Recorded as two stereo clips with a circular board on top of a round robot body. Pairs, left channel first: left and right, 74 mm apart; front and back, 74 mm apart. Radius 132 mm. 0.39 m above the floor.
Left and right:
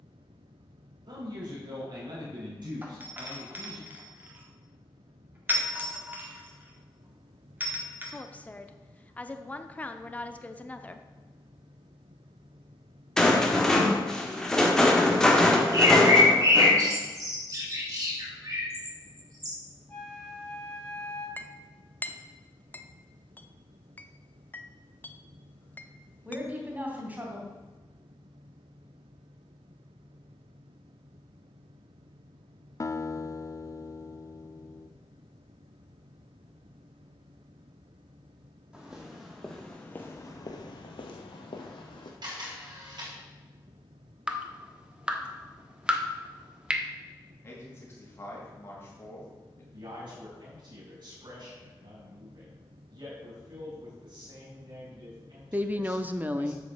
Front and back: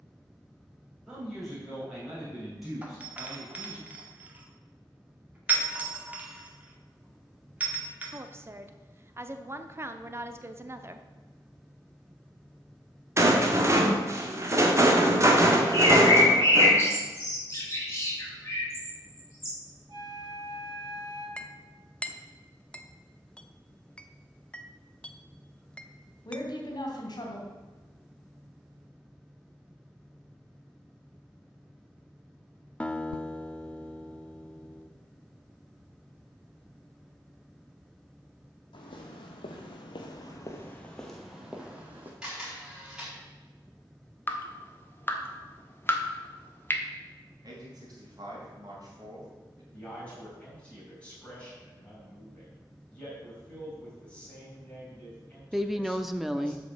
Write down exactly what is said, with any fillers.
Some years ago, I might have been induced by an occasion. How absurd. As if one crown were not as good as another. We're keeping us in trouble. eighteen sixty-five, March fourth. The eyes were empty of expression and unmoving, yet were filled with the same negative emptiness. Baby knows Millie.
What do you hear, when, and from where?
1.1 s a man speaking: 95° right, 3.5 m
2.8 s a doorbell: 130° right, 2 m
8.1 s a woman speaking: 150° left, 0.9 m
13.2 s a rattle: 170° left, 1.8 m
15.7 s a bird: 55° right, 3.5 m
19.9 s a flute: 160° left, 3 m
21.4 s a clink: 60° left, 0.9 m
26.2 s a woman speaking: 20° right, 2.5 m
32.8 s a guitar: 70° left, 0.7 m
38.7 s footsteps: 10° right, 1.6 m; by 42.1 s 110° left, 1.6 m
42.2 s a camera shutter: 100° right, 5 m
44.3 s dripping: 25° right, 1.3 m
47.4 s a man speaking: 150° left, 4 m
49.7 s a man speaking: 75° right, 4.5 m
55.5 s a woman speaking: 95° right, 0.8 m